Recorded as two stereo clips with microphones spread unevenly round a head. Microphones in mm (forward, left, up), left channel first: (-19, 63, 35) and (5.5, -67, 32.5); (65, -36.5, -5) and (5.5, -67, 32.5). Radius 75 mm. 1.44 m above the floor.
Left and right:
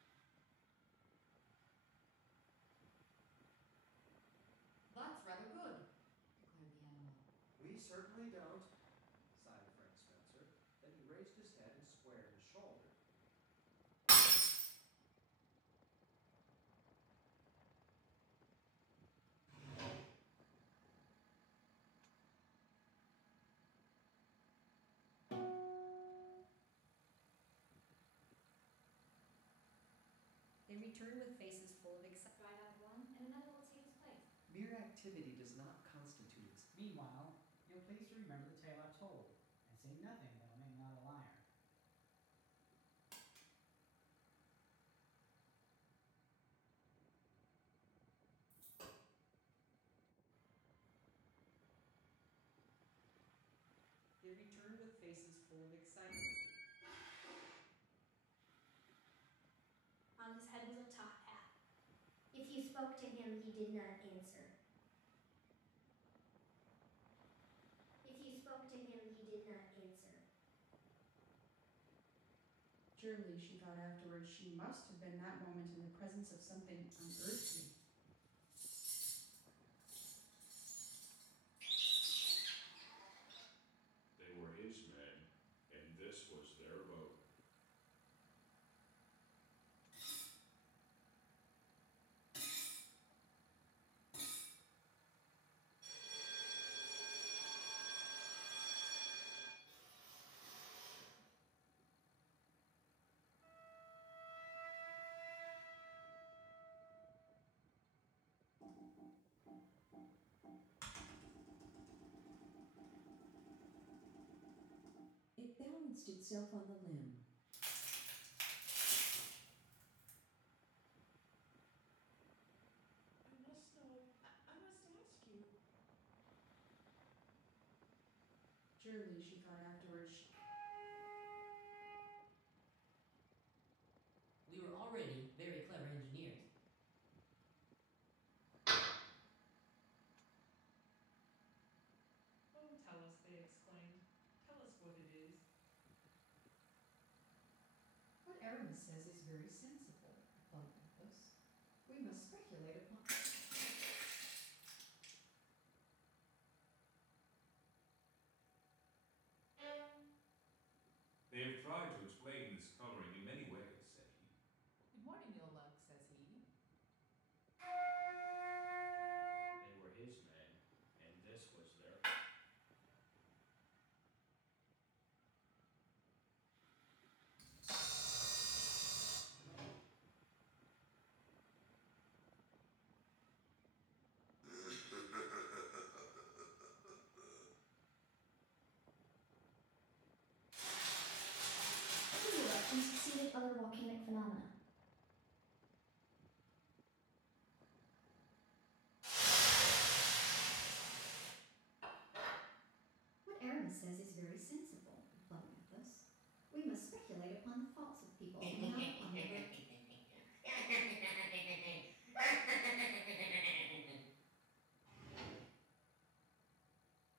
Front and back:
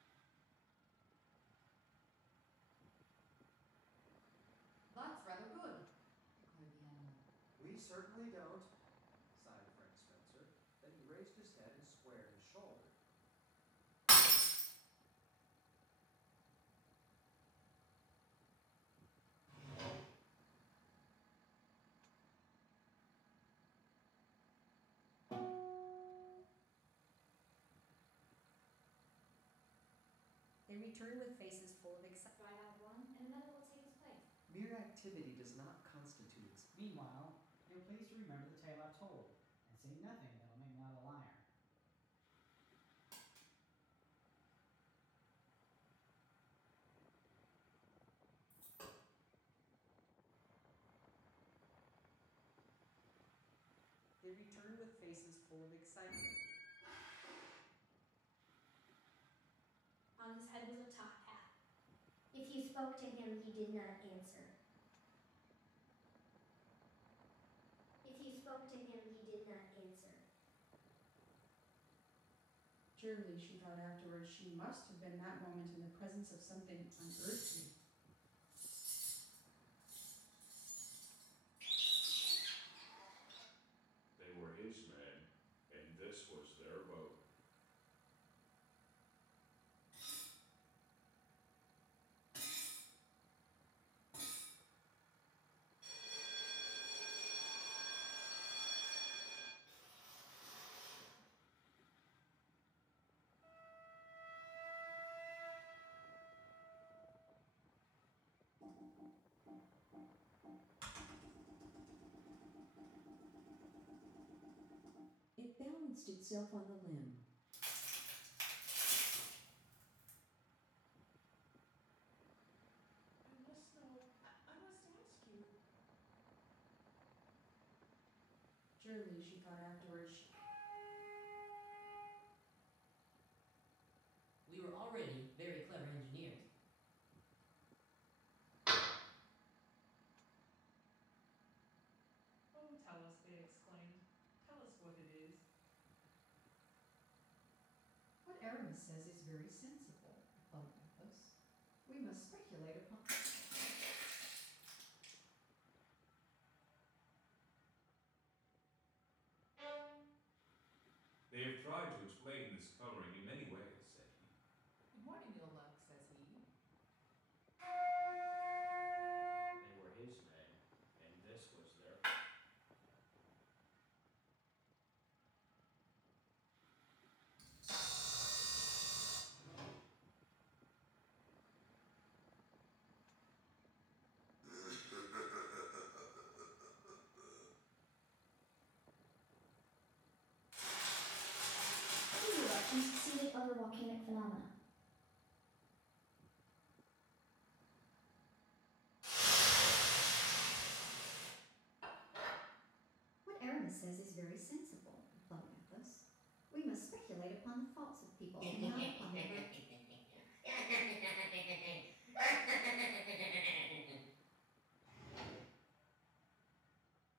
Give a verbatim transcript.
That's rather good, declared the animal. We certainly don't, sighed Frank Spencer. Then he raised his head and squared his shoulder. They return with faces full of excitement. Try out one, and another will take its place. Mere activity does not constitute its... Meanwhile, you're pleased to remember the tale I've told, and say nothing that'll make me out a liar. They return with faces full of excitement. On his head was a top hat. If you spoke to him, he did not answer. If you spoke to him, he did not answer. Surely, she thought afterwards, she must have been that moment in the presence of something unearthly. They were his men, and this was their boat. It balanced itself on the limb. I must know, I, I must ask you. Surely, she thought afterwards. She... We were already very clever engineers. Oh, tell us, they exclaimed. Tell us what it is. What Aramis says is very sensible, replied Athos. We must speculate upon it. They have tried to explain this coloring in many ways, said he. Good morning, ill luck, says he. They were his men, and this was their... and succeeded other volcanic phenomena. What Aramis says is very sensible, replied Athos. We must speculate upon the faults of people, not upon their...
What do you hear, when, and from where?
4.9 s a woman speaking: 145° left, 0.7 m
7.6 s a man speaking: 100° right, 0.7 m
14.1 s breaking glass: 75° right, 1.2 m
19.5 s a drawer: 120° left, 1.5 m
25.3 s a guitar: 90° left, 0.5 m
30.7 s a woman speaking: 95° right, 0.5 m
32.4 s a woman speaking: 155° left, 1.1 m
34.5 s a man speaking: 95° right, 0.6 m
36.7 s a man speaking: 95° left, 0.9 m
43.1 s crumpling: 170° right, 0.6 m
48.5 s a dropped coin: 70° right, 1.0 m
54.2 s a woman speaking: 40° right, 0.5 m
56.1 s a squeak: 140° left, 1.1 m
60.2 s a woman speaking: 175° right, 1.3 m
62.3 s a woman speaking: 170° right, 1.1 m
68.0 s a woman speaking: straight ahead, 0.7 m
73.0 s a woman speaking: 155° right, 1.1 m
76.9 s cutlery clinking: 165° right, 1.7 m
81.6 s a bird: 70° right, 1.1 m
84.2 s a man speaking: 140° left, 1.1 m
89.9 s dishes clattering: 125° left, 0.6 m
95.8 s a bell: 135° right, 0.6 m
99.6 s a whoosh: 125° right, 0.7 m
103.4 s a flute: 170° right, 1.9 m
108.6 s typing on a keyboard: 170° left, 0.6 m
115.4 s a woman speaking: 175° left, 0.7 m
117.5 s a crack: 150° right, 0.7 m
123.2 s a woman speaking: 70° left, 0.6 m
128.8 s a woman speaking: 125° left, 1.2 m
130.3 s a flute: 80° right, 0.5 m
134.5 s a man speaking: 145° right, 0.7 m
138.7 s a door slam: 90° right, 0.7 m
142.5 s a woman speaking: 140° left, 1.2 m
148.2 s a woman speaking: 125° left, 1.4 m
153.1 s crushing: 170° right, 2.0 m
159.6 s a violin: 45° right, 0.6 m
161.3 s a man speaking: 175° left, 1.1 m
164.9 s a woman speaking: 145° right, 0.5 m
167.6 s a flute: 155° right, 1.0 m
169.6 s a man speaking: 130° left, 0.9 m
172.0 s breaking glass: 175° right, 1.6 m
177.4 s a camera shutter: 160° right, 0.5 m
179.3 s a drawer: 35° left, 0.5 m
184.4 s laughter: 165° right, 0.6 m
190.5 s crumpling: 55° right, 1.4 m
192.2 s a woman speaking: 165° left, 0.8 m
199.0 s a splash: 35° left, 0.7 m
201.8 s dishes clattering: 65° left, 0.9 m
203.3 s a woman speaking: 25° right, 0.6 m
208.4 s laughter: straight behind, 1.3 m
214.8 s a drawer: 20° right, 0.7 m